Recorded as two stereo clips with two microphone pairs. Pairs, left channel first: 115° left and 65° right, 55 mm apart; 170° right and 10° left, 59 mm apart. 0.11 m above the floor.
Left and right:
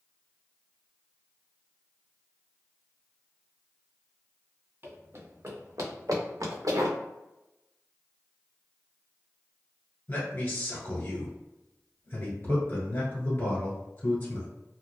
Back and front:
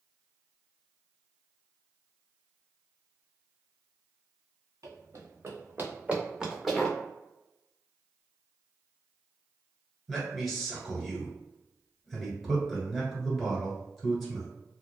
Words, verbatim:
Let me suckle you." Then he put the neck of the bottle to its mouth.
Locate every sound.
4.8 s running footsteps: 20° right, 1.3 m; by 7.0 s 95° right, 1.0 m
10.1 s a man speaking: 95° left, 1.4 m